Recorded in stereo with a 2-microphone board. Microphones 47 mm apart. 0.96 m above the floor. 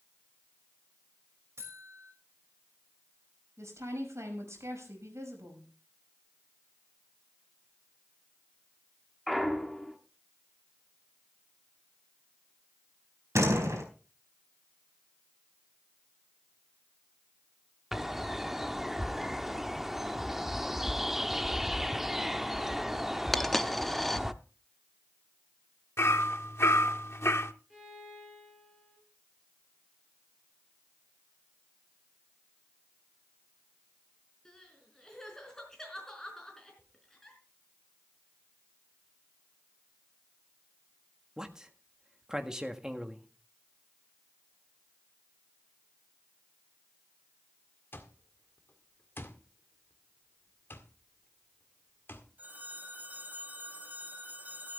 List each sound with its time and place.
1.6 s a buzzer: 65° right (ahead or behind), 5.5 m
3.6 s a woman speaking: 80° right, 5.5 m
9.3 s a clunk: 5° right (ahead or behind), 1.6 m
13.3 s a door slam: 85° right, 4.5 m
17.9 s a bird: 5° right (ahead or behind), 0.6 m
23.3 s a dropped coin: 5° left (ahead or behind), 0.6 m
26.0 s hammering: 65° left (ahead or behind), 0.8 m
27.7 s a violin: 5° right (ahead or behind), 7.5 m
34.5 s crying: 10° left (ahead or behind), 4 m
41.4 s a man speaking: 15° right (ahead or behind), 1.6 m
47.9 s an alarm clock: 50° left (ahead or behind), 1.9 m
52.4 s a phone ringing: 40° right (ahead or behind), 4 m